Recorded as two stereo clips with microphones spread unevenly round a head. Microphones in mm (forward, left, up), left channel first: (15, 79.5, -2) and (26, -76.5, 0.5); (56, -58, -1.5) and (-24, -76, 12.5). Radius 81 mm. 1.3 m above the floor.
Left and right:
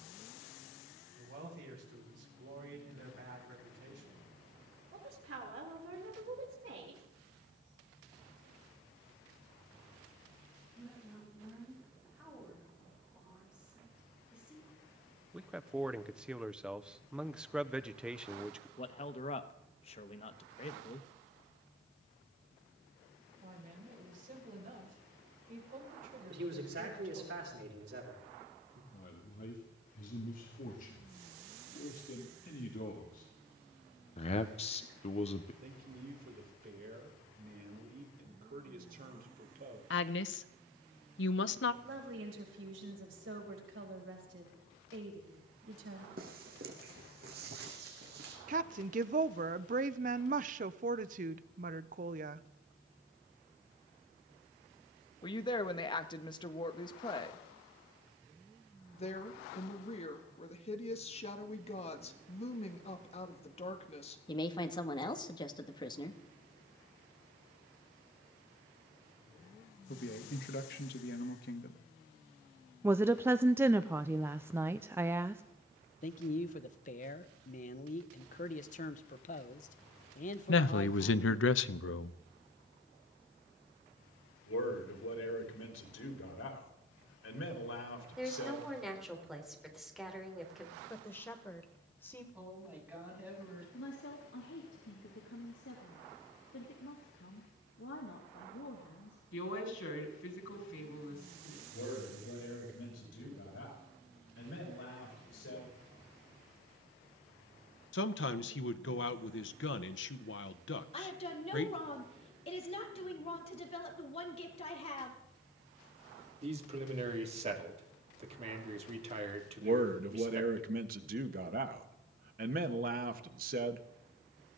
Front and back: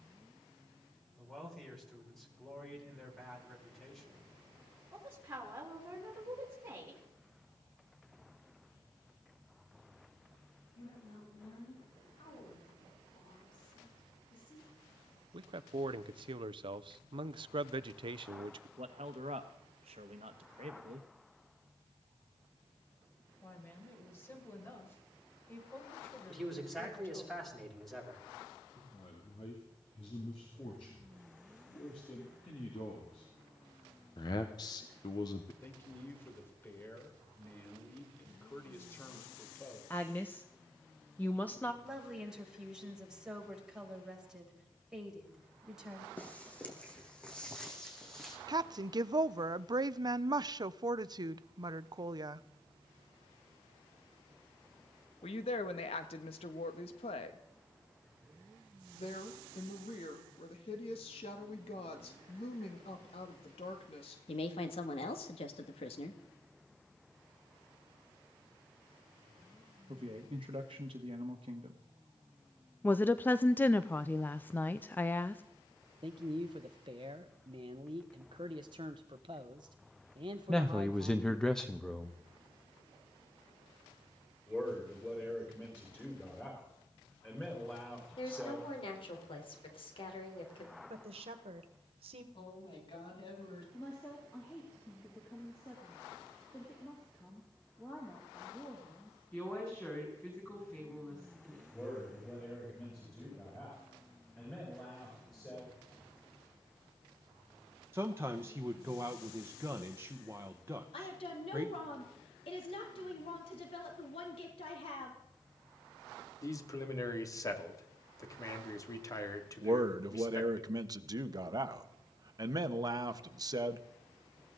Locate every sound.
1.2 s a man speaking: 75° right, 5.5 m
4.9 s a woman speaking: 105° right, 4 m
10.8 s a woman speaking: 5° right, 9.5 m
15.3 s a man speaking: 170° right, 0.7 m
18.8 s a man speaking: 150° left, 1.0 m
23.4 s a woman speaking: 50° right, 6 m
26.3 s a man speaking: 75° right, 8 m
28.9 s a man speaking: 55° left, 2.5 m
34.2 s a man speaking: 45° left, 0.8 m
35.6 s a man speaking: 50° right, 4 m
39.9 s a woman speaking: 90° left, 1.0 m
41.8 s a woman speaking: 85° right, 7 m
46.2 s footsteps: 60° right, 3.5 m; by 48.4 s 75° right, 4.5 m
48.5 s a woman speaking: 125° right, 0.7 m
55.2 s a woman speaking: 30° left, 1.2 m
58.9 s a woman speaking: 40° left, 1.8 m
64.3 s a woman speaking: 30° left, 1.6 m
69.9 s a man speaking: 130° left, 1.3 m
72.8 s a woman speaking: 20° right, 0.5 m
76.0 s a man speaking: 135° left, 1.0 m
80.5 s a man speaking: 100° left, 0.8 m
84.5 s a man speaking: 95° left, 4 m
88.2 s a woman speaking: straight ahead, 4 m
90.9 s a woman speaking: 170° left, 1.5 m
92.3 s a woman speaking: 5° right, 8.5 m
93.7 s a woman speaking: 85° left, 2.5 m
99.3 s a woman speaking: 90° left, 6 m
101.7 s a man speaking: 80° left, 7.5 m
107.9 s a man speaking: 115° left, 1.0 m
110.9 s a woman speaking: 40° left, 2.5 m
116.4 s a man speaking: 35° right, 2.5 m
119.6 s a man speaking: 125° right, 1.2 m